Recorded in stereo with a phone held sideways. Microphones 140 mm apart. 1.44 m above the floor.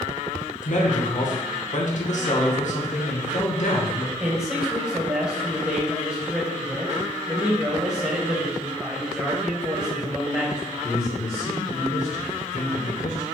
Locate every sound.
0.6 s a man speaking: 60° left (ahead or behind), 1.1 m
4.2 s a man speaking: 15° right (ahead or behind), 1.1 m
10.8 s a man speaking: 55° left (ahead or behind), 1.0 m